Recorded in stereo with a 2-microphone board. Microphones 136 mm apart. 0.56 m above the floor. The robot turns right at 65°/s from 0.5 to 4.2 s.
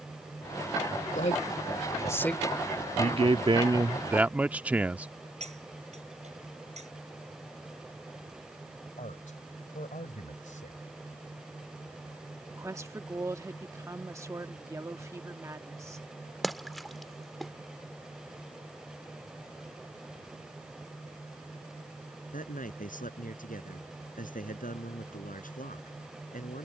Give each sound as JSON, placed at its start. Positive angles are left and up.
{"t": 1.1, "sound": "a man speaking", "side_deg": 60}
{"t": 3.0, "sound": "a man speaking", "azimuth_deg": -95}
{"t": 5.4, "sound": "cutlery clinking", "side_deg": -55}
{"t": 9.0, "sound": "a man speaking", "side_deg": 70}
{"t": 12.5, "sound": "a woman speaking", "side_deg": -20}
{"t": 16.4, "sound": "a splash", "side_deg": 0}
{"t": 22.3, "sound": "a man speaking", "side_deg": 80}